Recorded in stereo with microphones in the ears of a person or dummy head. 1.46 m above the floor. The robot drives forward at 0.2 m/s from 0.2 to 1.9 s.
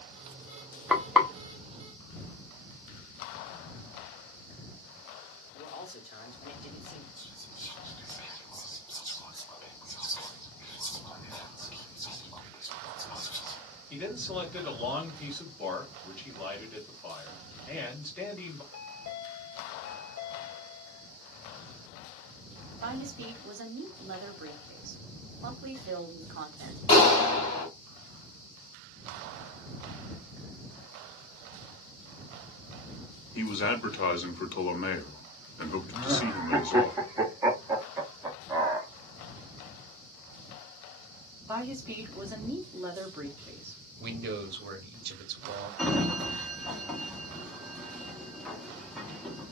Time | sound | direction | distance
0.9 | frying | centre (ahead or behind) | 0.7 m
5.5 | a man speaking | 50° left (ahead or behind) | 1.0 m
7.2 | whispering | 5° left (ahead or behind) | 2.5 m
13.9 | a man speaking | 5° left (ahead or behind) | 1.6 m
18.7 | a chime | 70° left (ahead or behind) | 0.6 m
22.7 | a woman speaking | 65° right (ahead or behind) | 0.6 m
26.9 | a clap | 30° left (ahead or behind) | 1.8 m
33.4 | a man speaking | 65° left (ahead or behind) | 0.6 m
35.9 | laughter | 15° right (ahead or behind) | 0.6 m
41.4 | a woman speaking | 10° right (ahead or behind) | 0.7 m
44.0 | a man speaking | 60° right (ahead or behind) | 0.6 m
45.8 | a sliding door | centre (ahead or behind) | 0.8 m